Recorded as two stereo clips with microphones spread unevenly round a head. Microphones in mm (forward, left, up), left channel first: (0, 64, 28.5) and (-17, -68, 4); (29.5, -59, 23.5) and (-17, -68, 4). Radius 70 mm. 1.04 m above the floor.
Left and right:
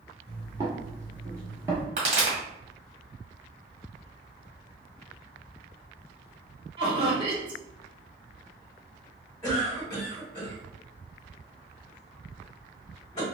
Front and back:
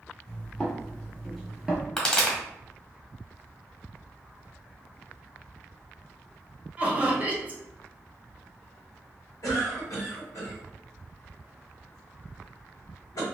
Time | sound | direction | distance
0.3 | footsteps | 25° right | 1.5 m
2.0 | a pop | 50° right | 1.5 m
6.8 | laughter | 135° right | 1.2 m
9.4 | a cough | 15° left | 1.2 m